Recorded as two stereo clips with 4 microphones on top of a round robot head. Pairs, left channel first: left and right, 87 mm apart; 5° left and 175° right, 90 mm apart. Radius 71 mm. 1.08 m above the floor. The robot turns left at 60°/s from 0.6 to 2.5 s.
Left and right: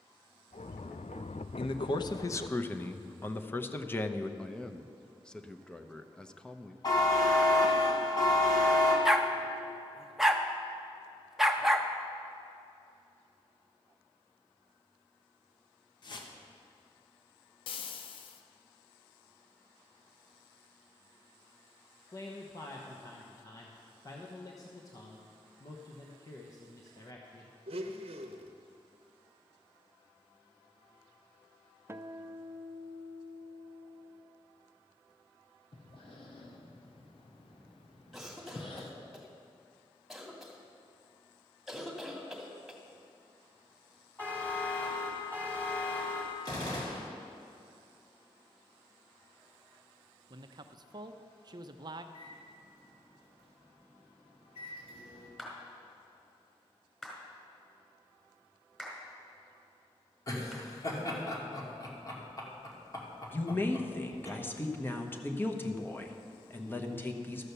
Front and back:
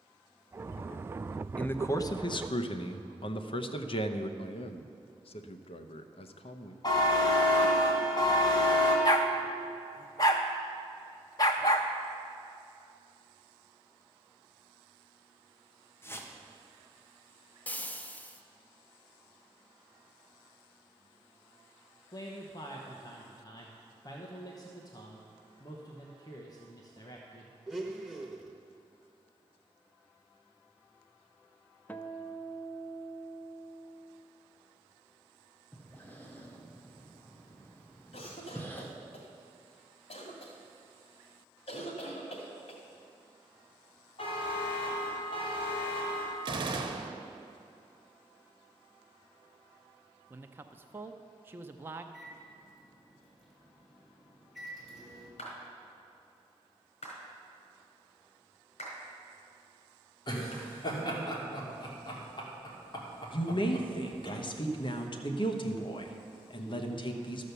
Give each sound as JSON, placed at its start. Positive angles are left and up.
{"t": 1.6, "sound": "a man speaking", "azimuth_deg": 80, "distance_m": 0.8}
{"t": 4.4, "sound": "a man speaking", "azimuth_deg": 10, "distance_m": 0.7}
{"t": 6.8, "sound": "a buzzer", "azimuth_deg": 45, "distance_m": 2.5}
{"t": 9.1, "sound": "a dog barking", "azimuth_deg": -10, "distance_m": 0.5}
{"t": 16.0, "sound": "a whoosh", "azimuth_deg": 65, "distance_m": 1.3}
{"t": 17.7, "sound": "frying", "azimuth_deg": 75, "distance_m": 0.6}
{"t": 22.1, "sound": "a man speaking", "azimuth_deg": 45, "distance_m": 1.1}
{"t": 27.7, "sound": "a blender", "azimuth_deg": -90, "distance_m": 0.8}
{"t": 31.9, "sound": "a guitar", "azimuth_deg": -55, "distance_m": 0.5}
{"t": 35.7, "sound": "breathing", "azimuth_deg": 75, "distance_m": 1.6}
{"t": 38.1, "sound": "a cough", "azimuth_deg": -5, "distance_m": 2.5}
{"t": 44.2, "sound": "a buzzer", "azimuth_deg": 20, "distance_m": 3.5}
{"t": 46.5, "sound": "a gunshot", "azimuth_deg": 150, "distance_m": 1.3}
{"t": 50.3, "sound": "a man speaking", "azimuth_deg": -115, "distance_m": 0.6}
{"t": 52.1, "sound": "a microwave", "azimuth_deg": 95, "distance_m": 3.5}
{"t": 55.4, "sound": "a clap", "azimuth_deg": 5, "distance_m": 4.0}
{"t": 60.3, "sound": "laughter", "azimuth_deg": 40, "distance_m": 2.5}
{"t": 63.3, "sound": "a woman speaking", "azimuth_deg": 25, "distance_m": 1.3}